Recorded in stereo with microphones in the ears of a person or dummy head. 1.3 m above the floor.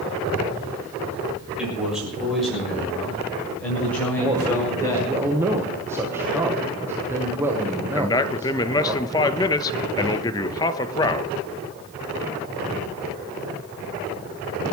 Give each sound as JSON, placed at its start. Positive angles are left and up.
{"t": 1.6, "sound": "a man speaking", "side_deg": -5, "distance_m": 7.0}
{"t": 4.2, "sound": "a man speaking", "side_deg": -10, "distance_m": 1.3}
{"t": 8.0, "sound": "a man speaking", "side_deg": 25, "distance_m": 1.0}